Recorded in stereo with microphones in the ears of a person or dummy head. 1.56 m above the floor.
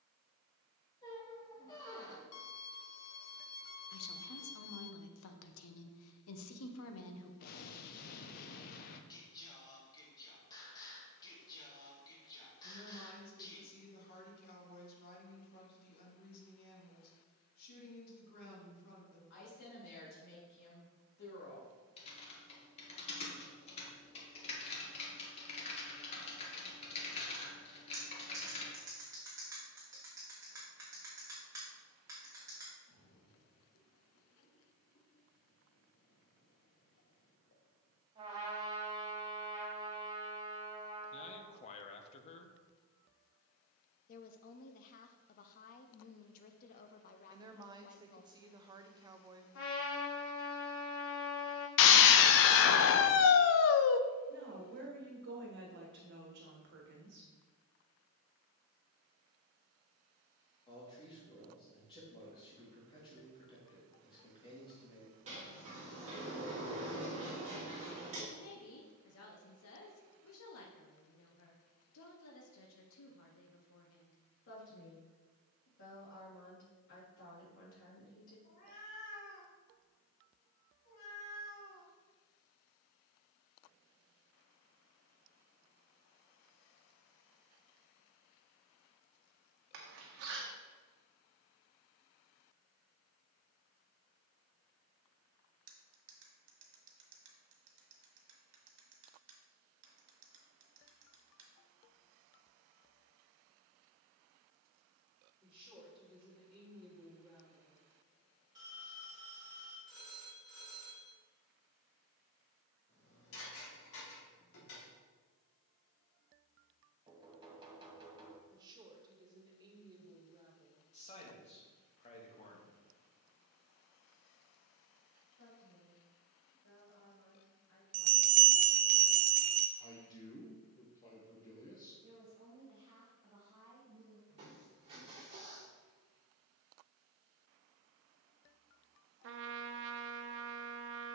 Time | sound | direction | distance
1.0 | a squeak | 25° left (ahead or behind) | 2.5 m
2.3 | a violin | 75° left (ahead or behind) | 0.5 m
3.9 | a woman speaking | 80° left | 0.9 m
7.4 | an explosion | 55° left (ahead or behind) | 0.7 m
9.1 | singing | 25° left (ahead or behind) | 1.6 m
12.6 | a woman speaking | 55° left (ahead or behind) | 2.5 m
19.3 | a woman speaking | 60° left (ahead or behind) | 2.5 m
22.0 | typing on a keyboard | 35° left (ahead or behind) | 1.6 m
27.9 | cutlery clinking | 15° right (ahead or behind) | 2 m
32.9 | a splash | 55° left (ahead or behind) | 1.3 m
38.1 | a trumpet | 25° right (ahead or behind) | 3 m
41.1 | a man speaking | 40° left (ahead or behind) | 0.7 m
44.1 | a woman speaking | 45° left (ahead or behind) | 0.5 m
47.3 | a woman speaking | 20° right (ahead or behind) | 0.6 m
49.5 | a trumpet | 70° left (ahead or behind) | 1.0 m
51.8 | a scream | 70° left (ahead or behind) | 0.6 m
54.3 | a woman speaking | 65° right (ahead or behind) | 1.6 m
60.7 | a man speaking | 30° left (ahead or behind) | 2.5 m
65.3 | a sliding door | 35° right (ahead or behind) | 2 m
68.3 | a woman speaking | 85° left | 0.9 m
74.5 | a woman speaking | 70° left (ahead or behind) | 3.5 m
78.5 | a cat meowing | 45° left (ahead or behind) | 1.6 m
89.7 | a door slam | 65° right (ahead or behind) | 1.2 m
95.7 | cutlery clinking | 40° right (ahead or behind) | 1.7 m
105.4 | a woman speaking | 5° right (ahead or behind) | 2.5 m
108.5 | a phone ringing | 20° right (ahead or behind) | 2.5 m
109.9 | a phone ringing | 5° left (ahead or behind) | 2.5 m
112.9 | dishes clattering | 75° left (ahead or behind) | 2.5 m
117.1 | knocking | 25° right (ahead or behind) | 1.8 m
118.5 | a woman speaking | 25° right (ahead or behind) | 1.5 m
120.9 | a man speaking | 40° left (ahead or behind) | 1.5 m
125.4 | a woman speaking | 80° left | 2.5 m
127.9 | a bell | 75° right (ahead or behind) | 0.6 m
129.8 | a man speaking | 25° left (ahead or behind) | 1.3 m
132.0 | a woman speaking | 25° right (ahead or behind) | 1.6 m
134.3 | crushing | 30° right (ahead or behind) | 3 m
139.2 | a trumpet | 70° right (ahead or behind) | 0.5 m